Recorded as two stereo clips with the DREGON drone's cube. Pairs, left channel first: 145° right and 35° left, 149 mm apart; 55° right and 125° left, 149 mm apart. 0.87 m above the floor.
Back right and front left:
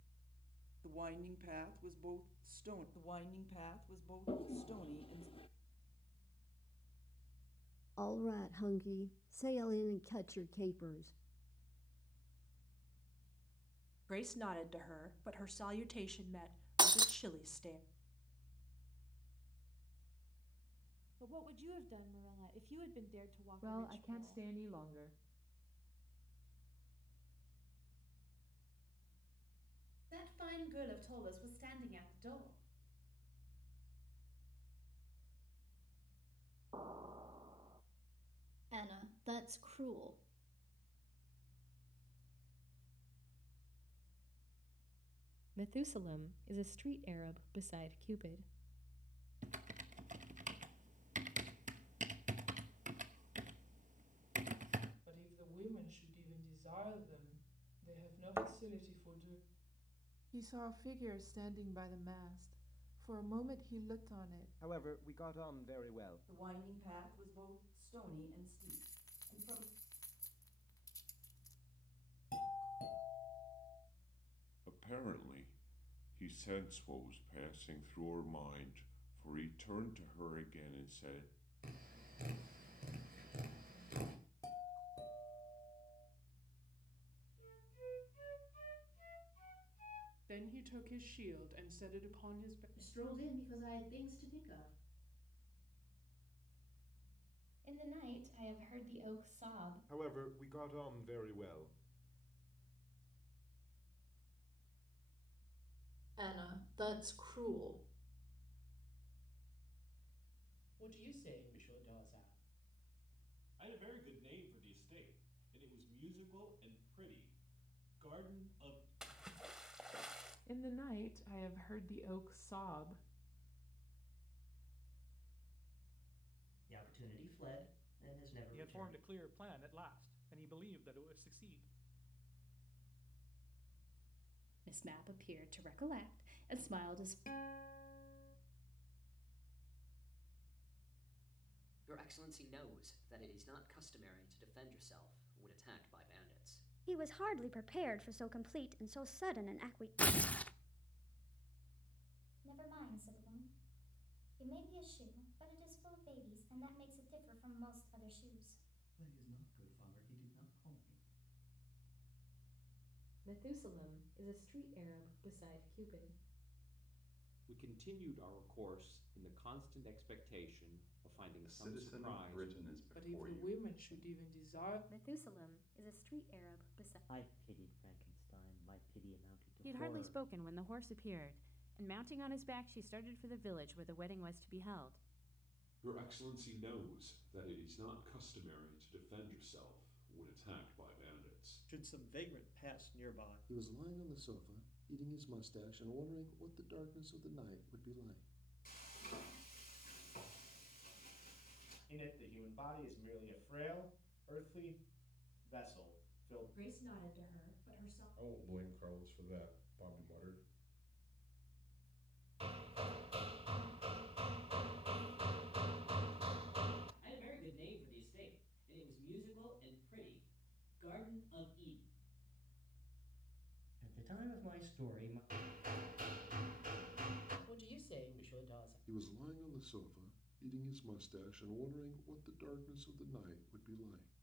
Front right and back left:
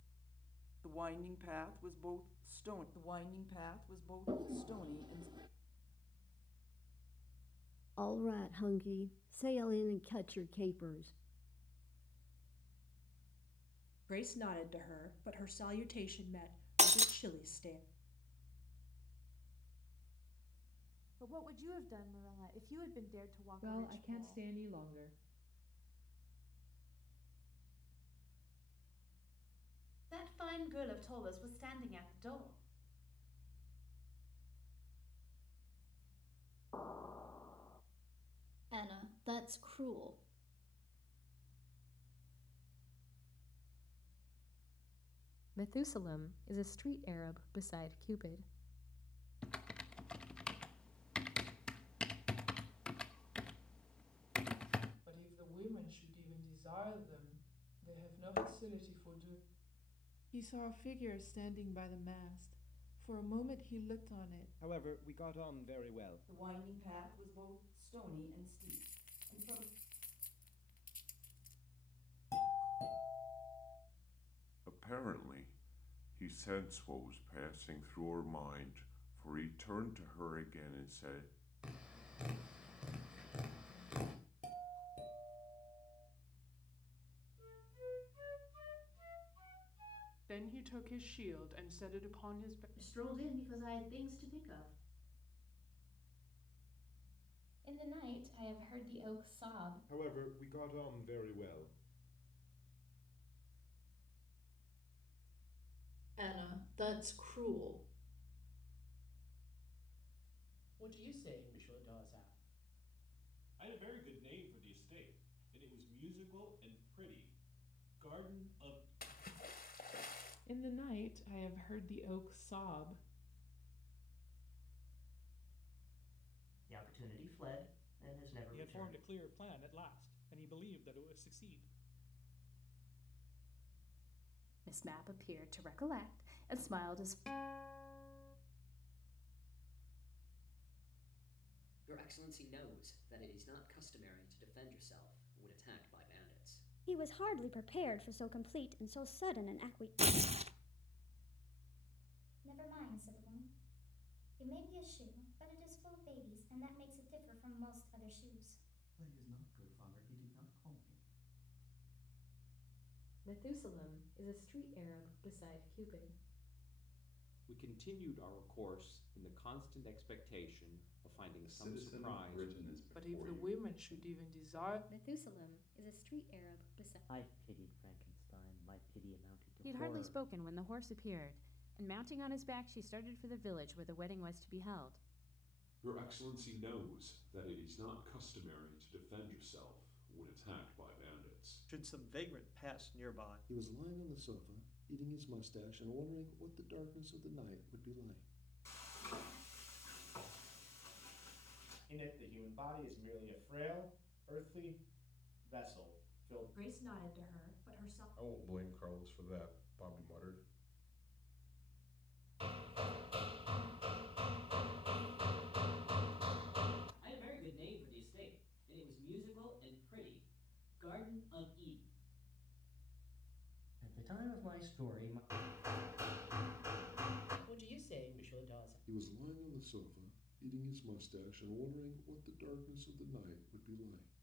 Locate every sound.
0.8 s a woman speaking: 45° left, 1.5 m
3.0 s a woman speaking: 110° right, 1.5 m
4.3 s a toilet flushing: 175° left, 0.5 m
8.0 s a woman speaking: 110° right, 0.5 m
14.1 s a woman speaking: 60° right, 1.5 m
16.8 s breaking glass: 90° left, 0.7 m
21.2 s a woman speaking: 60° left, 1.4 m
23.6 s a woman speaking: 105° left, 1.1 m
30.1 s a woman speaking: 40° left, 4.5 m
36.7 s an explosion: 5° left, 1.1 m
38.7 s a woman speaking: 75° left, 1.5 m
45.6 s a woman speaking: 5° left, 0.7 m
49.4 s typing on a keyboard: 25° left, 1.0 m
55.1 s a woman speaking: 70° left, 6 m
58.4 s a thud: 40° right, 2 m
60.3 s a woman speaking: 30° right, 1.3 m
64.6 s a man speaking: 80° right, 0.9 m
66.3 s a woman speaking: 85° left, 5 m
68.6 s keys jangling: 80° right, 1.0 m
72.3 s a doorbell: 125° right, 7.5 m
74.7 s a man speaking: 125° right, 1.7 m
81.6 s tapping: 40° left, 3.5 m
84.4 s a doorbell: 150° left, 4 m
87.4 s a flute: straight behind, 8 m
90.3 s a woman speaking: 40° left, 2 m
92.8 s a woman speaking: 140° right, 9.5 m
97.6 s a woman speaking: 70° left, 4.5 m
99.9 s a man speaking: 60° right, 2.5 m
106.2 s a woman speaking: 95° left, 3.5 m
110.8 s a woman speaking: 115° right, 5.5 m
113.6 s a man speaking: 80° left, 6.5 m
119.0 s a splash: 50° right, 2 m
120.5 s a woman speaking: 75° right, 1.3 m
126.7 s a man speaking: 135° right, 8.5 m
128.5 s a man speaking: 45° right, 1.5 m
134.7 s a woman speaking: 55° left, 1.6 m
137.3 s a guitar: 140° right, 1.1 m
141.9 s a man speaking: 55° right, 3.5 m
146.9 s a woman speaking: 50° right, 0.8 m
150.0 s tearing paper: 140° left, 0.5 m
152.4 s a woman speaking: 85° left, 4.5 m
159.0 s a man speaking: 170° right, 6.5 m
163.2 s a woman speaking: 5° right, 2.5 m
167.5 s a man speaking: 10° right, 1.8 m
171.4 s a man speaking: 60° right, 3.5 m
172.9 s a woman speaking: 150° right, 2 m
174.9 s a woman speaking: 70° right, 2.0 m
177.1 s a man speaking: 105° right, 1.1 m
179.6 s a woman speaking: 85° left, 0.7 m
185.8 s a man speaking: 80° left, 3 m
191.7 s a man speaking: 140° right, 1.7 m
193.5 s a man speaking: 85° left, 2 m
198.7 s frying: 130° right, 9.5 m
201.9 s a man speaking: 175° left, 6.5 m
206.6 s a woman speaking: 150° right, 8.5 m
208.2 s a man speaking: 30° left, 4 m
212.4 s hammering: 80° left, 1.1 m
217.0 s a man speaking: 115° right, 8 m
223.8 s a man speaking: 65° left, 5 m
225.3 s hammering: 55° left, 2 m
227.5 s a woman speaking: 95° right, 3.5 m
228.9 s a man speaking: 120° left, 2.5 m